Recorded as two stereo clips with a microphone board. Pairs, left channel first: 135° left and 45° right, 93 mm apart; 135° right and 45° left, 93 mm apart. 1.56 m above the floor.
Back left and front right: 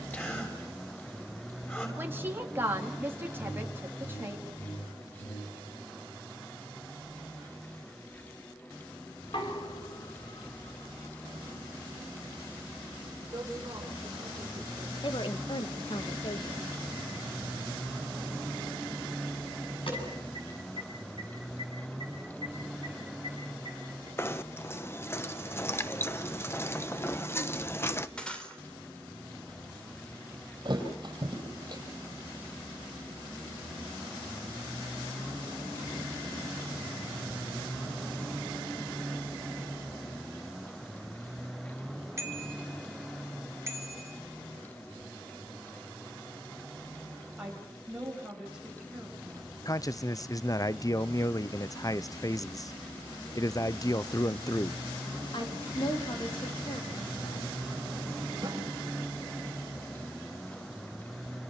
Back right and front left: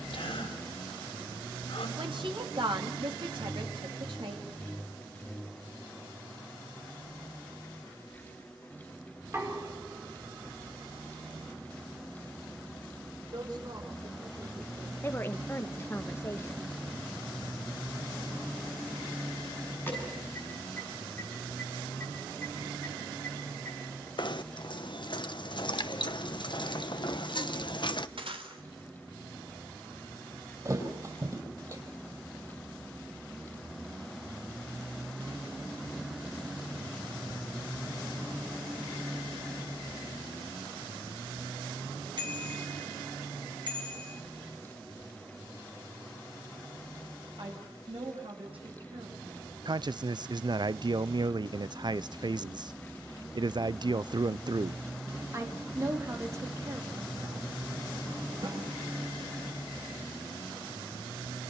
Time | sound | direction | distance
0.1 | a gasp | 155° right | 7.5 m
2.0 | a woman speaking | 20° left | 3.5 m
3.4 | a whoosh | 135° left | 4 m
9.2 | knocking | 110° left | 3.5 m
13.3 | a woman speaking | 10° left | 6 m
15.0 | a woman speaking | 160° left | 1.2 m
19.9 | an alarm | 160° left | 9 m
24.2 | knocking | 165° right | 0.9 m
28.2 | breaking glass | 55° left | 4 m
30.6 | a thud | 10° right | 5.5 m
42.2 | a bicycle bell | 15° left | 3.5 m
47.4 | a woman speaking | 35° left | 9.5 m
49.6 | a man speaking | 85° left | 0.6 m
55.3 | a woman speaking | 100° left | 3 m
58.4 | a snare drum | 10° left | 7 m